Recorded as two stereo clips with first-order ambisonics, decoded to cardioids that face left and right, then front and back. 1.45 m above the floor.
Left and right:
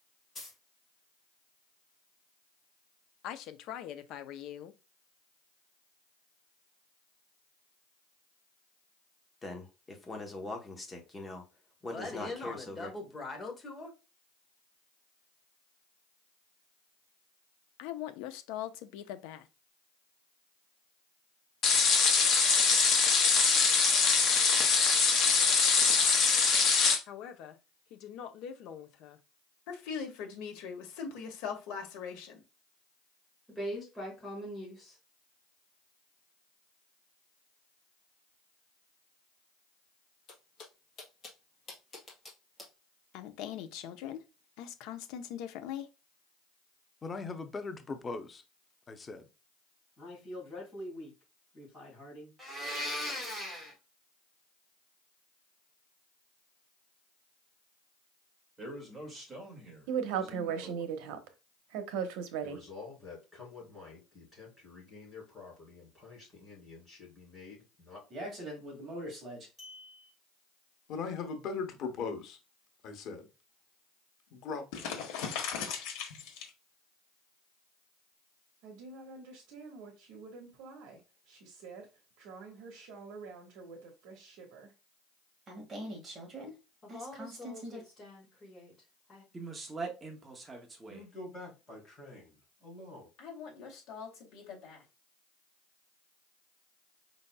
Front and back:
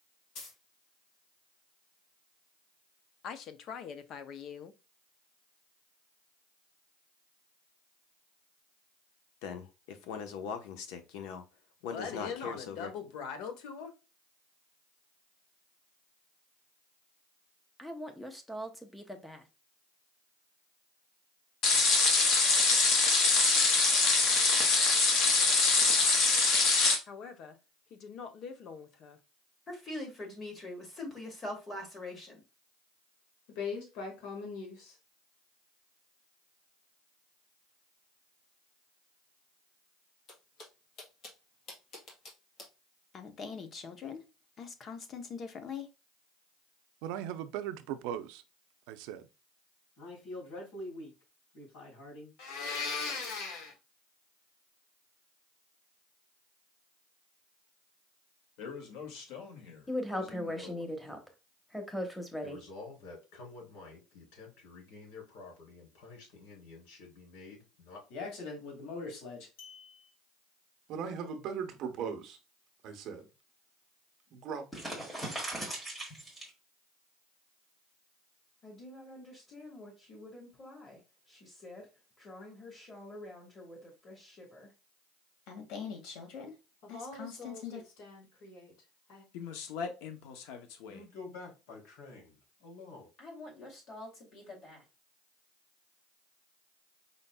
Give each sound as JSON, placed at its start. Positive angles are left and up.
{"t": 0.3, "sound": "a dropped coin", "azimuth_deg": 15, "distance_m": 2.5}
{"t": 3.2, "sound": "a woman speaking", "azimuth_deg": 50, "distance_m": 0.6}
{"t": 9.4, "sound": "a man speaking", "azimuth_deg": 10, "distance_m": 0.9}
{"t": 11.9, "sound": "a woman speaking", "azimuth_deg": 15, "distance_m": 1.2}
{"t": 17.8, "sound": "a woman speaking", "azimuth_deg": 90, "distance_m": 0.7}
{"t": 21.6, "sound": "frying", "azimuth_deg": 40, "distance_m": 1.1}
{"t": 27.1, "sound": "a man speaking", "azimuth_deg": 50, "distance_m": 0.8}
{"t": 29.7, "sound": "a woman speaking", "azimuth_deg": 70, "distance_m": 1.5}
{"t": 33.5, "sound": "a woman speaking", "azimuth_deg": 5, "distance_m": 1.7}
{"t": 40.3, "sound": "footsteps", "azimuth_deg": 45, "distance_m": 2.5}
{"t": 43.1, "sound": "a woman speaking", "azimuth_deg": 60, "distance_m": 0.7}
{"t": 47.0, "sound": "a man speaking", "azimuth_deg": 165, "distance_m": 0.5}
{"t": 50.0, "sound": "a man speaking", "azimuth_deg": 20, "distance_m": 4.0}
{"t": 52.4, "sound": "a blender", "azimuth_deg": 0, "distance_m": 1.6}
{"t": 58.6, "sound": "a man speaking", "azimuth_deg": -10, "distance_m": 2.0}
{"t": 59.9, "sound": "a woman speaking", "azimuth_deg": -85, "distance_m": 0.9}
{"t": 62.4, "sound": "a man speaking", "azimuth_deg": 5, "distance_m": 3.5}
{"t": 68.1, "sound": "a man speaking", "azimuth_deg": -25, "distance_m": 2.0}
{"t": 69.6, "sound": "a clink", "azimuth_deg": 5, "distance_m": 2.5}
{"t": 70.9, "sound": "a man speaking", "azimuth_deg": 135, "distance_m": 1.0}
{"t": 74.7, "sound": "crumpling", "azimuth_deg": 85, "distance_m": 1.3}
{"t": 78.6, "sound": "a woman speaking", "azimuth_deg": -70, "distance_m": 1.3}
{"t": 85.5, "sound": "a woman speaking", "azimuth_deg": -20, "distance_m": 1.8}
{"t": 86.8, "sound": "a woman speaking", "azimuth_deg": 25, "distance_m": 4.0}
{"t": 89.3, "sound": "a man speaking", "azimuth_deg": -15, "distance_m": 0.8}
{"t": 90.9, "sound": "a man speaking", "azimuth_deg": 15, "distance_m": 3.0}
{"t": 93.2, "sound": "a woman speaking", "azimuth_deg": 50, "distance_m": 2.5}